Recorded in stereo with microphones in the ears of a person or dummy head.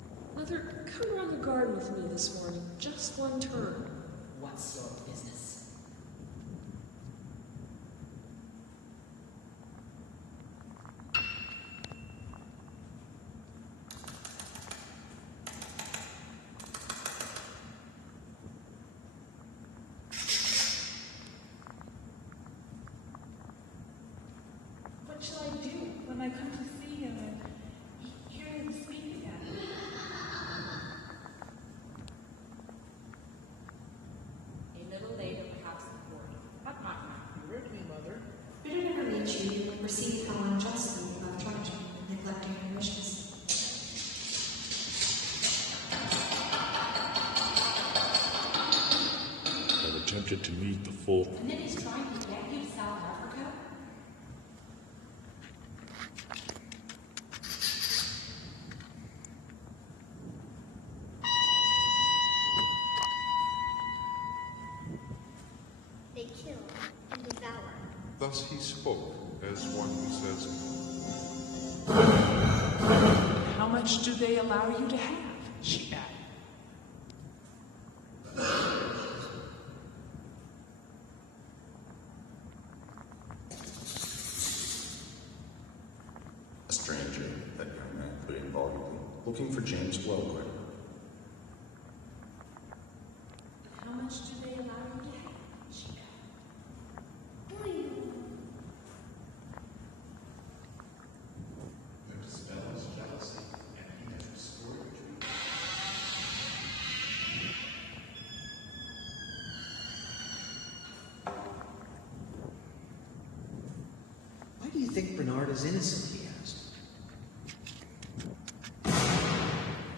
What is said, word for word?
Mother, come around the garden with me this morning. Just one turn. What's your business? What shall I do when I come to see him and hear him speak again? A little later, perhaps before. That might not be rude to me, Mother. If I never meet you, you will perceive how unjustly you have tried you, neglecting your wishes. I've attempted to meet the full. And then he's trying to get you to South Africa? They kill and devour. Thus he spoke as one who says, how much do they allow you to have? She added. A stranger, that young man put in volubly, looking for James Wellgood. How much do they allow you to have? She added. Their spell is jealousy, and he has restored your dream. Why do you think Bernard is innocent?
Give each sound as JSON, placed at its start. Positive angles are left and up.
{"t": 0.3, "sound": "a woman speaking", "side_deg": -60, "distance_m": 1.0}
{"t": 4.3, "sound": "a man speaking", "side_deg": 40, "distance_m": 1.5}
{"t": 11.1, "sound": "a piano", "side_deg": 20, "distance_m": 1.1}
{"t": 13.9, "sound": "typing on a keyboard", "side_deg": -30, "distance_m": 0.7}
{"t": 20.1, "sound": "a squeak", "side_deg": -30, "distance_m": 0.7}
{"t": 25.0, "sound": "a woman speaking", "side_deg": -10, "distance_m": 2.5}
{"t": 29.4, "sound": "laughter", "side_deg": -20, "distance_m": 4.0}
{"t": 34.7, "sound": "a woman speaking", "side_deg": -35, "distance_m": 0.7}
{"t": 37.3, "sound": "a man speaking", "side_deg": -10, "distance_m": 1.1}
{"t": 38.6, "sound": "a woman speaking", "side_deg": -60, "distance_m": 1.6}
{"t": 43.5, "sound": "running footsteps", "side_deg": -55, "distance_m": 2.5}
{"t": 45.7, "sound": "hammering", "side_deg": -40, "distance_m": 3.0}
{"t": 49.8, "sound": "a man speaking", "side_deg": -35, "distance_m": 0.5}
{"t": 51.4, "sound": "a woman speaking", "side_deg": 45, "distance_m": 3.5}
{"t": 57.4, "sound": "a squeak", "side_deg": 55, "distance_m": 0.9}
{"t": 61.2, "sound": "a trumpet", "side_deg": 70, "distance_m": 1.2}
{"t": 66.2, "sound": "a woman speaking", "side_deg": -5, "distance_m": 1.3}
{"t": 68.2, "sound": "a man speaking", "side_deg": 50, "distance_m": 0.8}
{"t": 69.5, "sound": "a piano", "side_deg": 20, "distance_m": 1.8}
{"t": 71.9, "sound": "breathing", "side_deg": -15, "distance_m": 0.8}
{"t": 73.4, "sound": "a woman speaking", "side_deg": 60, "distance_m": 0.9}
{"t": 78.2, "sound": "a cough", "side_deg": -75, "distance_m": 3.0}
{"t": 83.5, "sound": "writing", "side_deg": 25, "distance_m": 3.5}
{"t": 86.7, "sound": "a man speaking", "side_deg": 55, "distance_m": 1.4}
{"t": 93.6, "sound": "a woman speaking", "side_deg": -75, "distance_m": 2.0}
{"t": 97.5, "sound": "a child speaking", "side_deg": 35, "distance_m": 1.7}
{"t": 102.0, "sound": "a man speaking", "side_deg": -40, "distance_m": 5.0}
{"t": 105.2, "sound": "a squeak", "side_deg": -25, "distance_m": 0.9}
{"t": 111.3, "sound": "a thud", "side_deg": -5, "distance_m": 2.0}
{"t": 114.6, "sound": "a man speaking", "side_deg": 50, "distance_m": 0.8}
{"t": 118.8, "sound": "an explosion", "side_deg": 15, "distance_m": 1.7}